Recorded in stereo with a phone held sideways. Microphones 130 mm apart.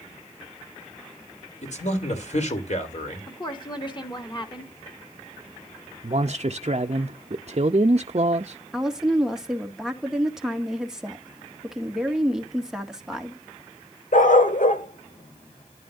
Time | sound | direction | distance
1.6 | a man speaking | 60° left (ahead or behind) | 3 m
3.3 | a woman speaking | 40° left (ahead or behind) | 3 m
6.0 | a man speaking | 50° right (ahead or behind) | 0.6 m
8.7 | a woman speaking | 5° right (ahead or behind) | 1.9 m
14.1 | a dog barking | 75° left (ahead or behind) | 1.5 m